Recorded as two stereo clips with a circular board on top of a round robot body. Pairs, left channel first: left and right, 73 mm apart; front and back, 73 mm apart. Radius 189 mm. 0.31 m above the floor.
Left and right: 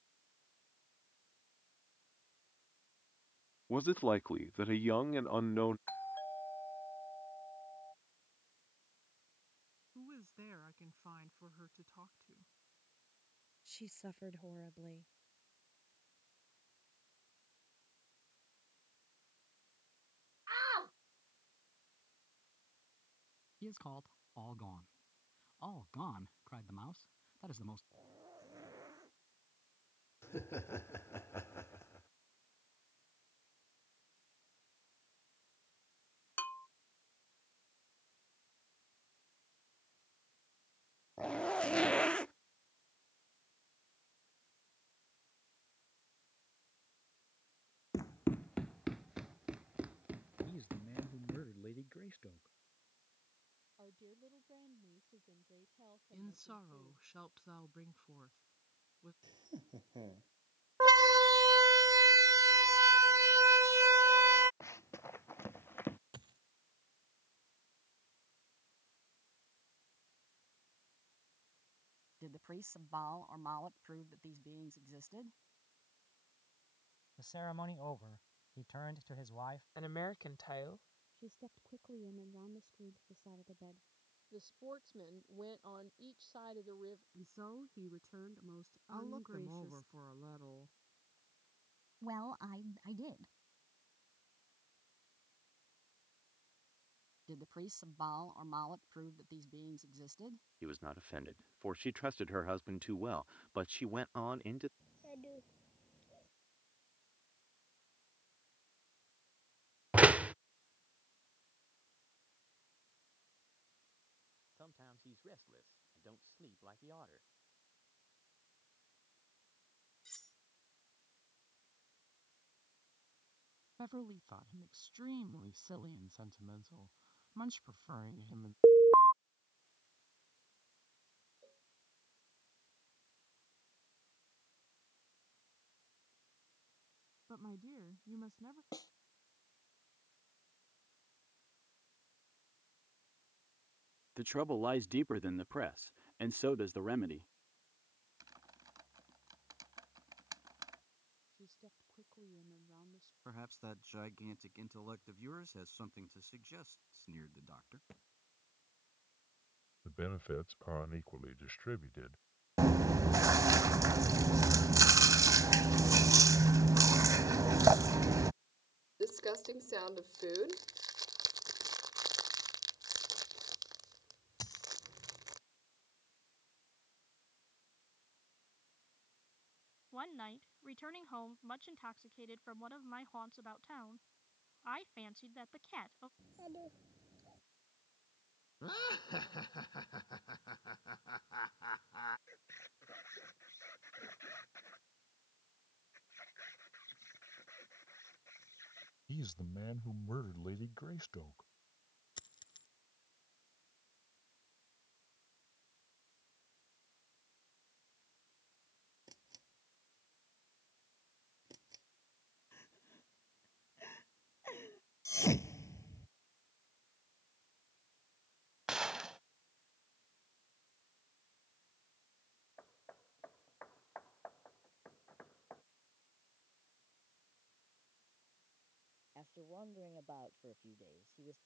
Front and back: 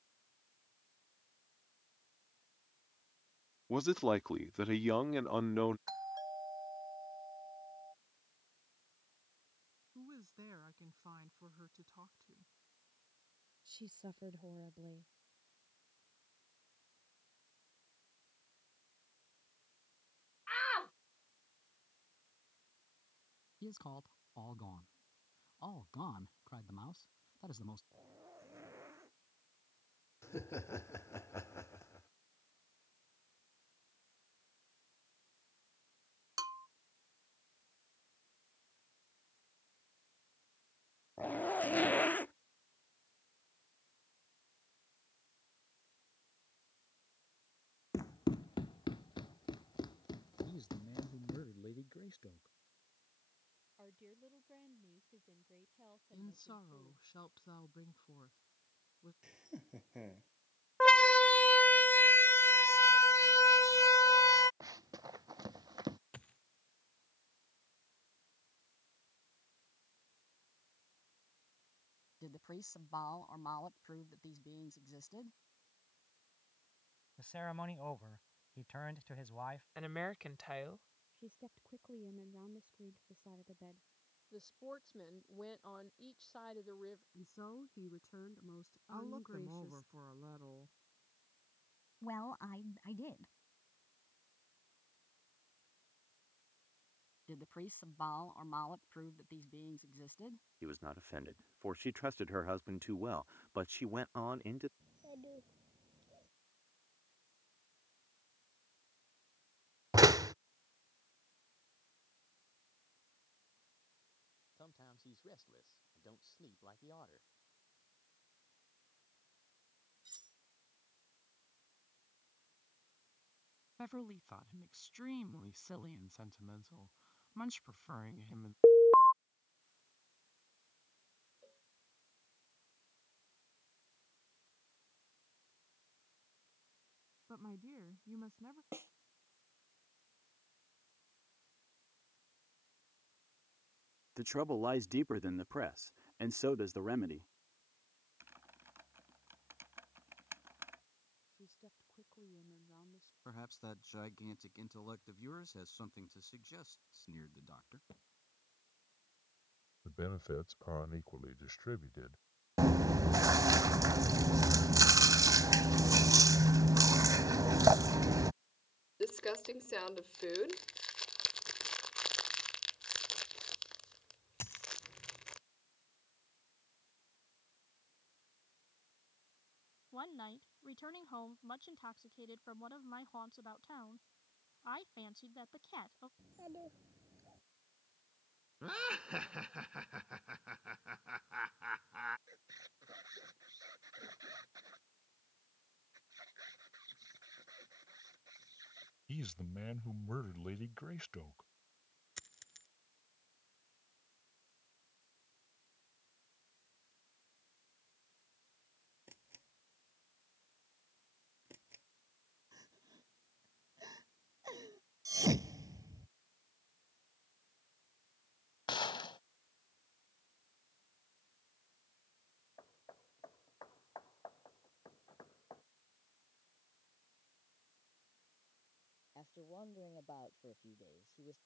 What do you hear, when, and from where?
3.7 s a man speaking: 105° left
5.9 s a doorbell: 150° left
9.9 s a woman speaking: 145° right
13.7 s a woman speaking: straight behind
20.5 s a shout: 70° right
23.6 s a man speaking: 15° left
27.9 s a zipper: 130° right
30.2 s laughter: 40° left
36.4 s a bell: 155° left
41.2 s a zipper: 30° left
47.9 s running footsteps: 45° left; by 51.5 s 30° right
50.5 s a man speaking: 20° left
53.8 s a woman speaking: 105° right
56.1 s a woman speaking: 5° right
59.2 s laughter: 100° right
60.8 s a siren: 75° right; by 64.5 s 40° right
64.6 s running footsteps: 140° left; by 66.0 s 150° left
66.1 s a dropped coin: 75° right
72.2 s a woman speaking: 35° right
77.2 s a man speaking: 75° left
79.8 s a woman speaking: 95° left
81.1 s a woman speaking: 105° right
84.3 s a woman speaking: 85° right
87.1 s a woman speaking: 45° right
88.9 s a woman speaking: 130° right
92.0 s a woman speaking: 55° right
97.3 s a woman speaking: 65° right
100.6 s a man speaking: 150° right
104.8 s a child speaking: 165° left
109.9 s a door slam: 160° right
114.6 s a man speaking: 30° right
120.0 s cutlery clinking: 175° left
123.8 s a woman speaking: 90° right
128.6 s an alarm: 75° right
131.4 s a cowbell: 105° right
137.3 s a woman speaking: 125° right
138.7 s a snare drum: 125° left
144.2 s a man speaking: 145° right
148.2 s typing on a keyboard: 125° right
151.3 s a woman speaking: 50° right
153.2 s a man speaking: 40° right
157.9 s a thud: straight ahead
159.8 s a man speaking: 20° left
162.6 s chewing: 135° right
169.0 s crumpling: 75° right
174.4 s a dropped coin: 55° left
179.9 s a woman speaking: 15° left
186.2 s a child speaking: 130° right
188.6 s laughter: 105° left
192.3 s a squeak: 140° left
199.1 s a man speaking: 80° left
202.2 s a dropped coin: 85° left
209.1 s a camera shutter: 120° right
212.5 s crying: 145° left
215.1 s a thud: 140° left
218.7 s a gunshot: 10° right
222.6 s hammering: 20° left
229.2 s a man speaking: 35° right